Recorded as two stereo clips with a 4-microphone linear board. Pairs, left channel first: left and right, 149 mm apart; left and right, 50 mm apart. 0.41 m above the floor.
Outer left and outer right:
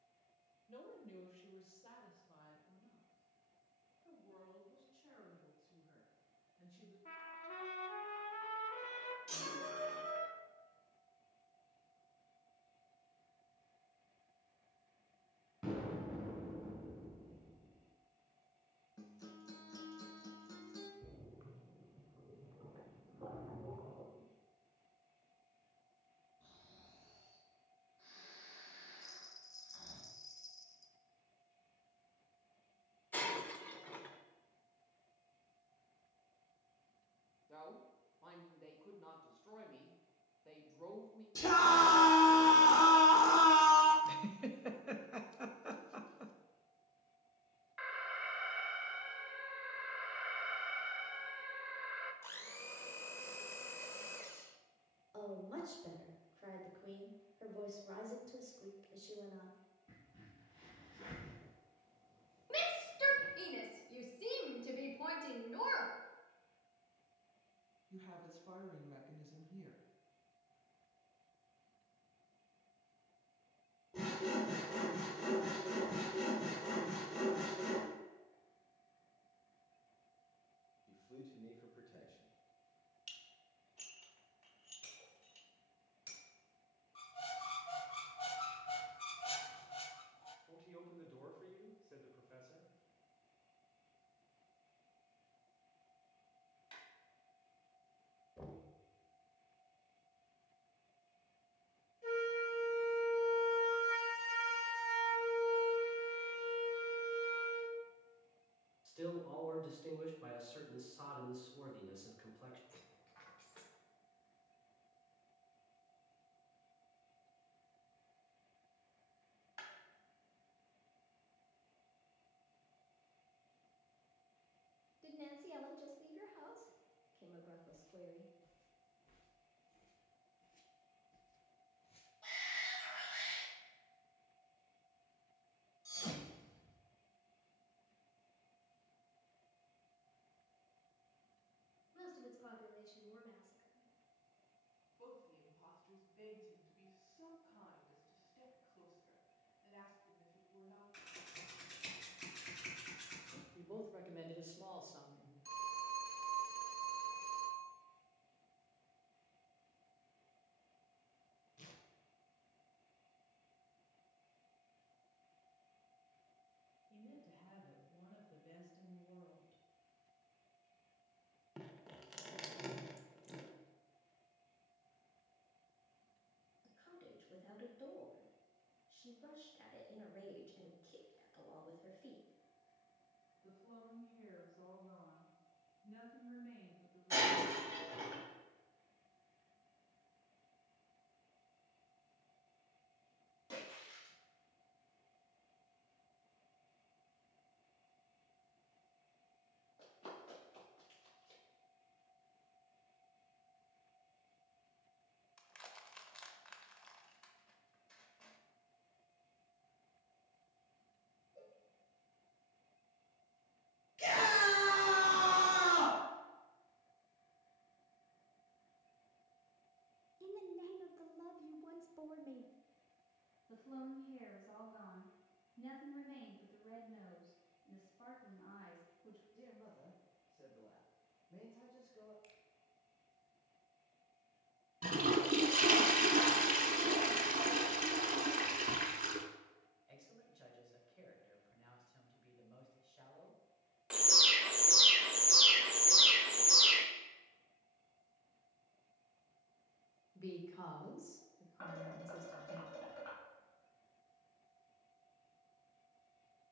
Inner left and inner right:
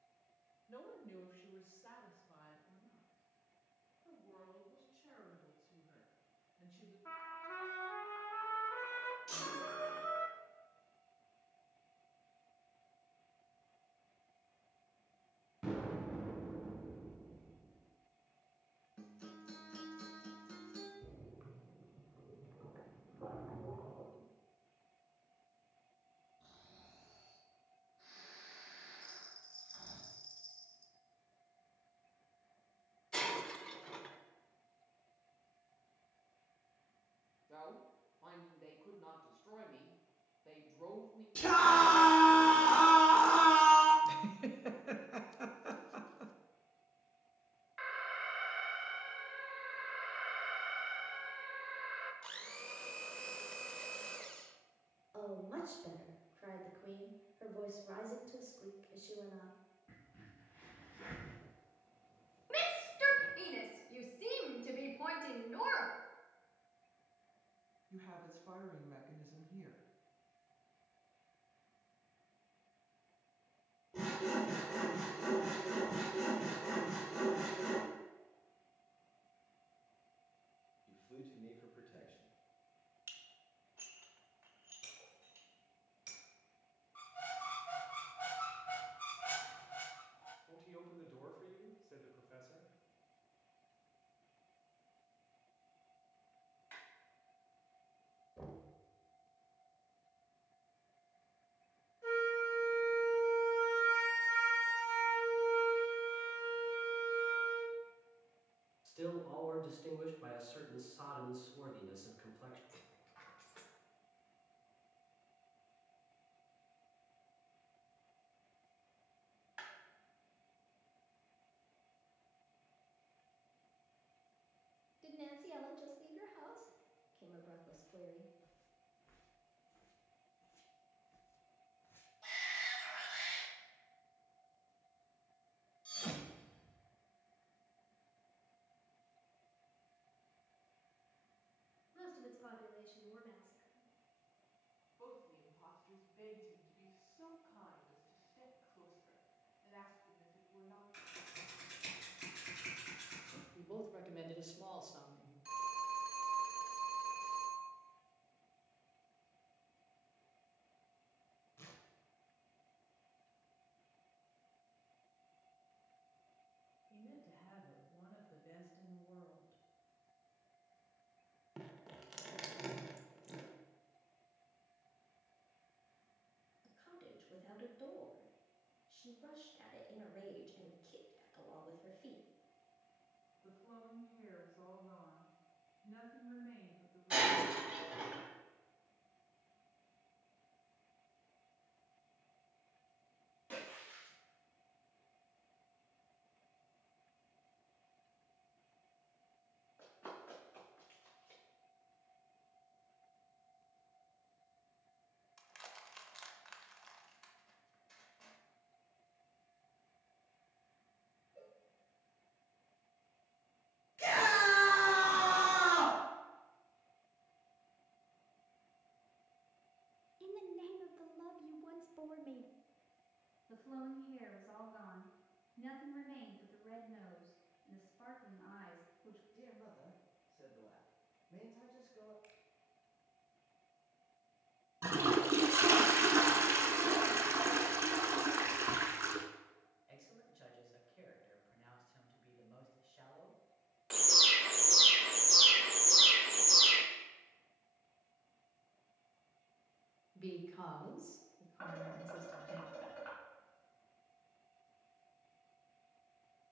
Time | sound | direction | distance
0.7 | a woman speaking | 50° left (ahead or behind) | 1.3 m
7.0 | a trumpet | 55° left (ahead or behind) | 0.8 m
9.3 | a chime | 5° left (ahead or behind) | 3 m
15.6 | an explosion | 5° right (ahead or behind) | 3 m
19.0 | a guitar | 25° left (ahead or behind) | 1.0 m
21.0 | a splash | 25° right (ahead or behind) | 1.8 m
26.4 | snoring | 10° left (ahead or behind) | 3 m
29.0 | a bell | 25° left (ahead or behind) | 0.5 m
33.1 | breaking glass | 10° left (ahead or behind) | 0.6 m
37.5 | a woman speaking | 5° left (ahead or behind) | 1.0 m
41.4 | a scream | 25° left (ahead or behind) | 1.2 m
44.0 | a giggle | 5° right (ahead or behind) | 0.7 m
47.8 | an alarm | 5° right (ahead or behind) | 0.6 m
52.2 | a blender | 15° left (ahead or behind) | 0.6 m
55.1 | a woman speaking | 25° right (ahead or behind) | 1.5 m
59.9 | a crack | 35° left (ahead or behind) | 3.5 m
62.5 | a shout | 35° left (ahead or behind) | 1.4 m
67.9 | a woman speaking | 40° right (ahead or behind) | 1.4 m
73.9 | sawing | centre (ahead or behind) | 2.5 m
80.9 | a man speaking | 25° left (ahead or behind) | 1.0 m
83.1 | dishes clattering | 50° right (ahead or behind) | 0.9 m
84.8 | breaking glass | 10° right (ahead or behind) | 3 m
87.0 | a squeak | 40° left (ahead or behind) | 0.5 m
90.5 | a man speaking | 10° right (ahead or behind) | 1.3 m
96.7 | a clap | 35° left (ahead or behind) | 2 m
98.4 | knocking | 5° left (ahead or behind) | 1.1 m
102.0 | a flute | 60° left (ahead or behind) | 3 m
108.8 | a man speaking | 5° right (ahead or behind) | 2 m
112.7 | a dropped coin | 10° left (ahead or behind) | 3 m
119.6 | a clap | 25° right (ahead or behind) | 2 m
125.0 | a woman speaking | 15° right (ahead or behind) | 1.0 m
127.7 | footsteps | 40° left (ahead or behind) | 2.5 m
132.2 | a shout | 10° left (ahead or behind) | 3 m
135.8 | a thud | 25° left (ahead or behind) | 0.9 m
141.9 | a woman speaking | 25° left (ahead or behind) | 2.5 m
145.0 | a woman speaking | 60° left (ahead or behind) | 2.5 m
150.9 | scissors | 5° right (ahead or behind) | 2 m
153.6 | a man speaking | 15° right (ahead or behind) | 1.2 m
155.4 | a phone ringing | 20° right (ahead or behind) | 2 m
161.6 | tearing paper | 60° left (ahead or behind) | 0.8 m
166.9 | a woman speaking | 55° left (ahead or behind) | 1.7 m
171.6 | dripping | centre (ahead or behind) | 0.8 m
176.6 | a woman speaking | 15° left (ahead or behind) | 2.5 m
183.4 | a woman speaking | 60° left (ahead or behind) | 3 m
187.1 | breaking glass | 20° right (ahead or behind) | 1.5 m
193.5 | a splash | 30° left (ahead or behind) | 2.5 m
199.8 | running footsteps | 40° left (ahead or behind) | 3.5 m
205.4 | crushing | 5° left (ahead or behind) | 0.7 m
211.3 | a cowbell | 25° right (ahead or behind) | 1.7 m
214.0 | a scream | 55° left (ahead or behind) | 3 m
220.2 | a woman speaking | 20° right (ahead or behind) | 0.8 m
223.5 | a woman speaking | 30° left (ahead or behind) | 3 m
229.3 | a man speaking | 15° left (ahead or behind) | 1.4 m
232.2 | a finger snap | 35° right (ahead or behind) | 1.1 m
234.8 | a toilet flushing | 65° right (ahead or behind) | 0.7 m
239.9 | a man speaking | 5° right (ahead or behind) | 2 m
243.9 | an alarm | 5° right (ahead or behind) | 0.8 m
250.2 | a woman speaking | 20° left (ahead or behind) | 1.4 m
251.6 | dishes clattering | 25° left (ahead or behind) | 3.5 m